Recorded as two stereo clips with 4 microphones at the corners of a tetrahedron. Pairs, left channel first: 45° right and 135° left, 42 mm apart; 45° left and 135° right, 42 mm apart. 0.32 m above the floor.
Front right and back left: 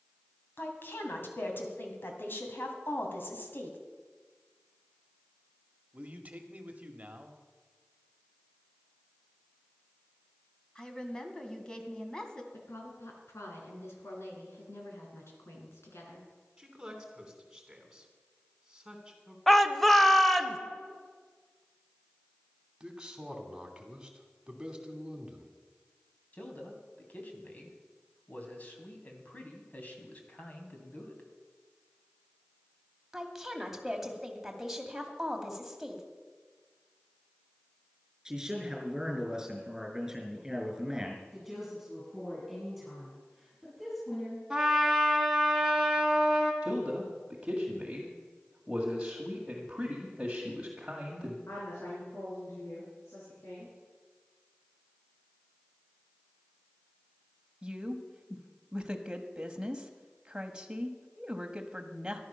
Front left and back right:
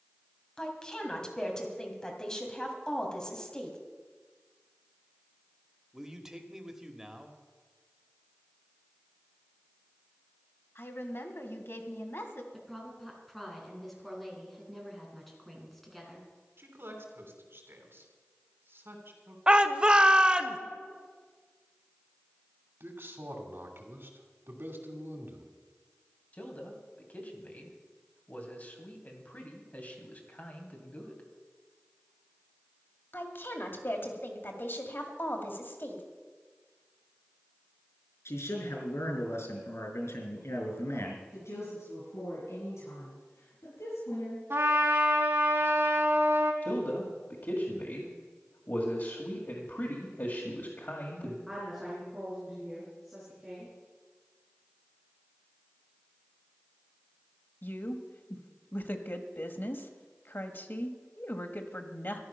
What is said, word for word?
I cannot bear to think that they should have all this estate. Will you take me with you now? I remember you gave me a message. Prabhupada Pride and this poor lady had never had much acquaintance together. She collects postage stamps. Such a... Advan! Dick sought an oculist, the best in London. Tilda, the kitchen maid, was as sweet and pretty as she was kind and good. I cannot bear to think that they should have all this estate. She should have learned a lesson from her adventure in the air with the man. The Josephs were poor at any time, but this winter... Tilda, the kitchen maid, was as sweet and pretty as she was kind and... I'm not finding holes into you, says the king. You, with a good business? Cried she. You were good for nothing.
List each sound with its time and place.
0.6 s a woman speaking: 25° right, 2.5 m
5.9 s a man speaking: 150° left, 1.4 m
10.8 s a woman speaking: 25° left, 1.8 m
12.5 s a woman speaking: 45° right, 4 m
16.6 s a man speaking: 145° right, 3 m
19.5 s a shout: 120° right, 0.9 m
22.8 s a man speaking: 150° right, 2.5 m
26.3 s a man speaking: straight ahead, 2.5 m
33.1 s a woman speaking: 55° left, 2 m
38.2 s a man speaking: 55° left, 5 m
41.3 s a woman speaking: 45° left, 8.5 m
44.5 s a trumpet: 145° right, 2 m
46.6 s a man speaking: 60° left, 1.8 m
51.5 s a woman speaking: 50° right, 4.5 m
57.6 s a woman speaking: 70° left, 1.4 m